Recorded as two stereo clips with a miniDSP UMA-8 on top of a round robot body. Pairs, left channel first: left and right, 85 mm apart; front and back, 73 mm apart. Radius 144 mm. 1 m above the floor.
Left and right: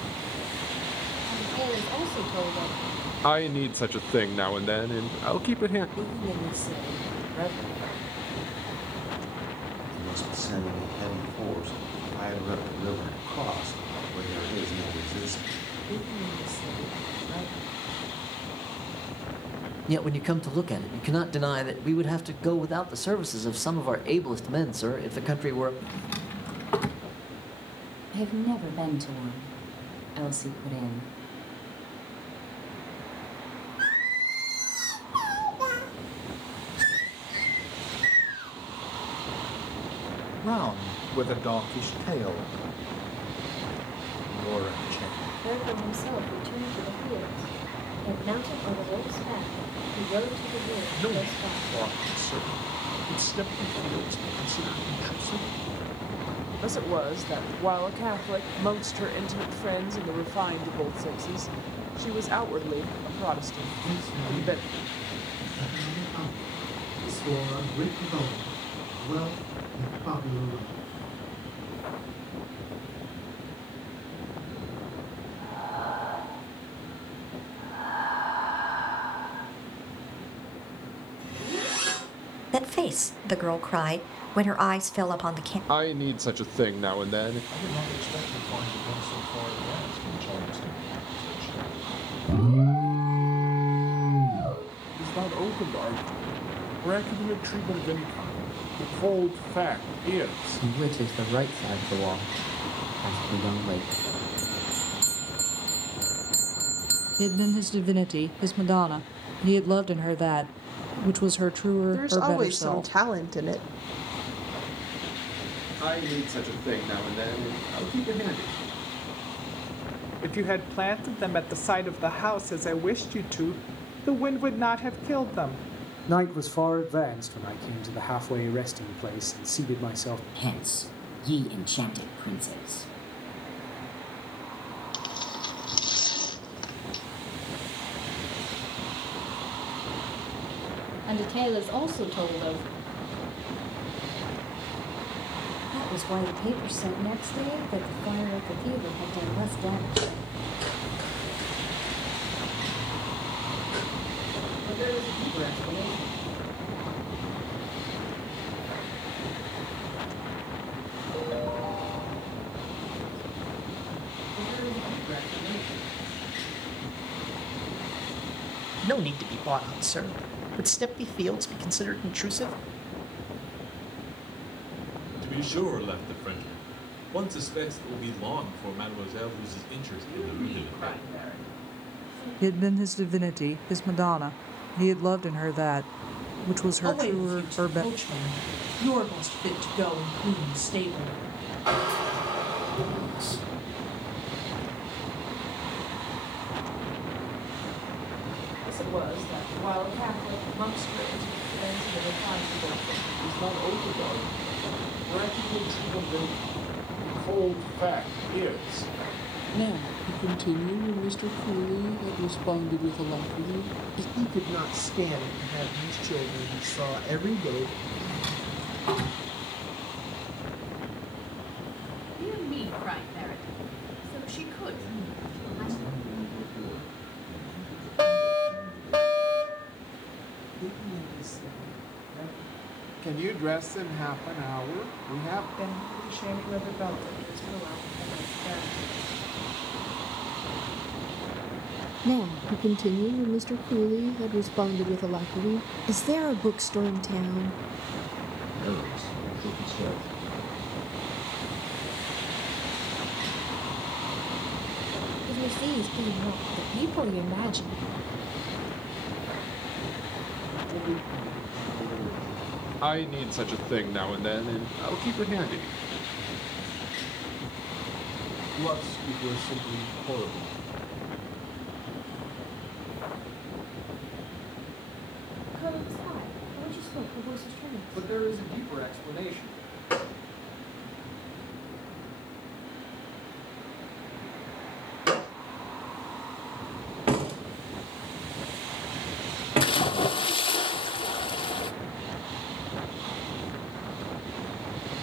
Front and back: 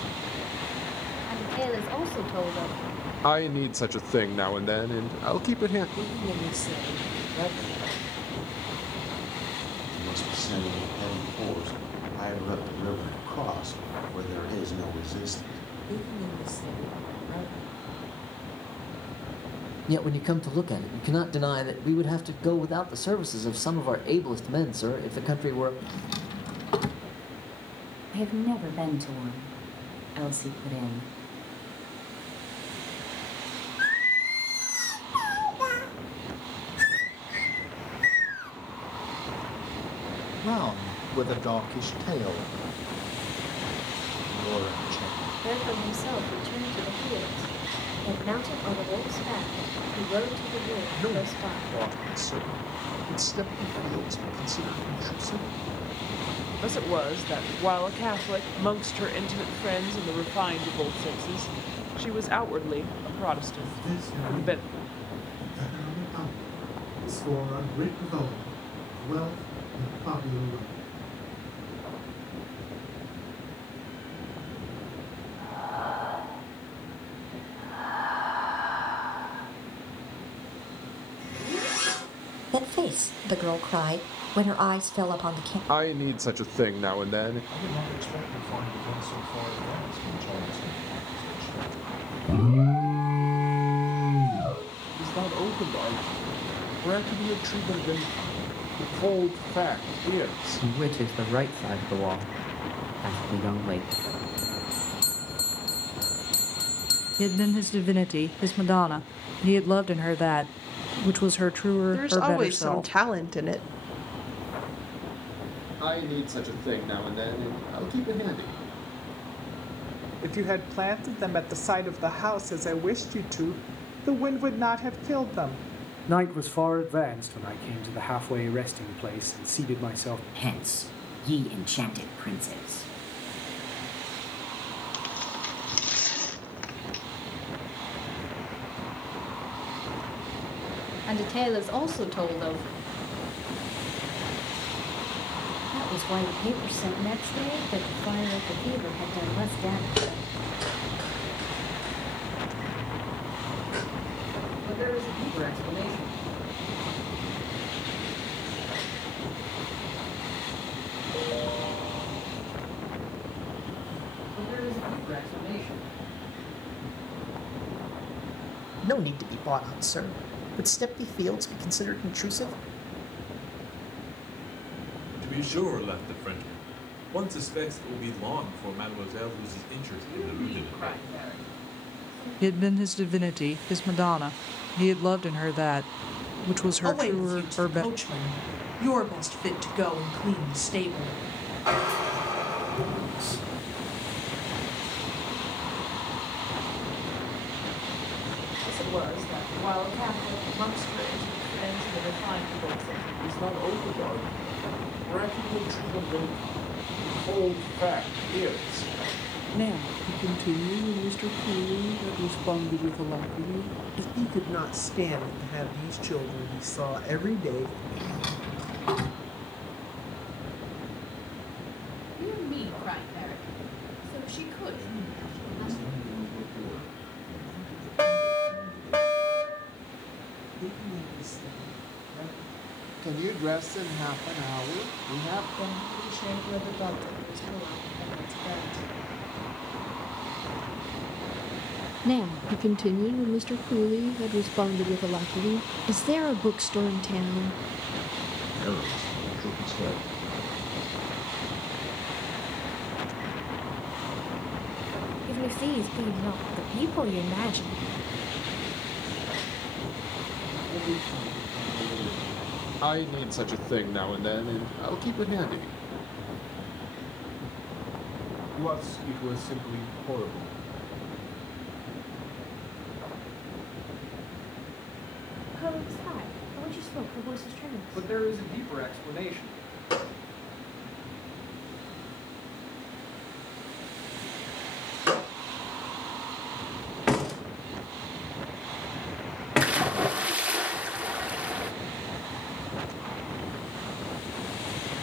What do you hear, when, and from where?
1.3 s a woman speaking: 70° right, 1.1 m
3.2 s a man speaking: 30° left, 0.6 m
6.0 s a woman speaking: 15° right, 1.8 m
9.9 s a man speaking: 30° right, 2.5 m
15.9 s a woman speaking: 15° right, 4 m
19.9 s a man speaking: straight ahead, 1.1 m
25.8 s a drawer: 20° left, 0.6 m
28.1 s a woman speaking: 115° right, 1.9 m
33.8 s singing: 60° right, 1.9 m
40.4 s a man speaking: 30° left, 1.0 m
45.4 s a woman speaking: 90° right, 2.5 m
51.0 s a man speaking: 155° right, 1.4 m
56.6 s a woman speaking: 70° right, 0.9 m
63.6 s a man speaking: 140° right, 3 m
75.4 s breathing: 85° right, 3 m
81.2 s a zipper: 65° right, 5 m
82.5 s a woman speaking: 175° right, 0.9 m
85.7 s a man speaking: 130° right, 0.5 m
87.5 s a man speaking: 15° right, 4.5 m
92.3 s an alarm: 105° right, 1.5 m
94.9 s a man speaking: 30° right, 1.5 m
100.6 s a man speaking: 110° right, 1.4 m
103.9 s a bell: 25° right, 5 m
107.2 s a woman speaking: 65° right, 0.5 m
111.9 s a woman speaking: 105° right, 0.9 m
115.8 s a man speaking: 145° right, 2.5 m
120.2 s a woman speaking: 155° left, 0.7 m
126.1 s a man speaking: 60° left, 1.2 m
130.3 s a woman speaking: 70° left, 1.8 m
134.9 s tearing paper: 70° left, 0.8 m
141.1 s a woman speaking: 85° right, 1.6 m
145.7 s a woman speaking: 70° right, 2.0 m
149.2 s footsteps: 30° right, 1.5 m; by 154.6 s 125° right, 6 m
154.7 s a man speaking: 130° right, 7.5 m
161.1 s a ringtone: 45° right, 4.5 m
164.4 s a man speaking: 100° right, 6 m
168.8 s a man speaking: 10° right, 1.0 m
175.2 s a man speaking: 125° right, 2.5 m
180.1 s a woman speaking: 100° right, 9 m
182.4 s a woman speaking: 100° right, 0.5 m
186.8 s a woman speaking: 90° right, 2.5 m
191.7 s a drill: 130° right, 6 m
198.7 s a woman speaking: 120° right, 7.5 m
203.2 s a man speaking: 55° right, 3.5 m
209.5 s a woman speaking: 65° left, 0.9 m
214.2 s a woman speaking: 50° right, 1.6 m
217.9 s a drawer: 75° right, 4.5 m
222.2 s a woman speaking: straight ahead, 3 m
224.8 s a man speaking: 95° right, 5.5 m
228.0 s a fire alarm: 60° right, 4 m
230.6 s a woman speaking: 130° right, 4.5 m
233.0 s a woman speaking: 145° right, 1.1 m
235.6 s a woman speaking: 15° right, 3 m
242.1 s a woman speaking: 110° right, 0.6 m
248.6 s a man speaking: 80° right, 1.2 m
255.3 s a woman speaking: 65° right, 1.1 m
260.5 s a man speaking: 100° right, 3.5 m
262.8 s a man speaking: 10° right, 1.2 m
268.6 s a man speaking: 40° left, 1.4 m
275.5 s a woman speaking: 100° right, 1.2 m
277.9 s a man speaking: 70° right, 3 m
279.9 s a gunshot: 20° left, 1.2 m
285.1 s a gunshot: 115° right, 4 m
287.1 s a door slam: 85° right, 1.5 m
289.6 s a splash: 110° left, 0.6 m